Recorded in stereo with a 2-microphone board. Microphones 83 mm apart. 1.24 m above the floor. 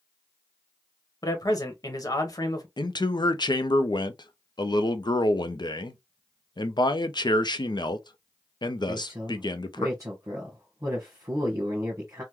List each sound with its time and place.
1.2 s a man speaking: 45° left (ahead or behind), 1.1 m
2.8 s a man speaking: 55° left (ahead or behind), 0.5 m
8.9 s a woman speaking: 35° right (ahead or behind), 1.0 m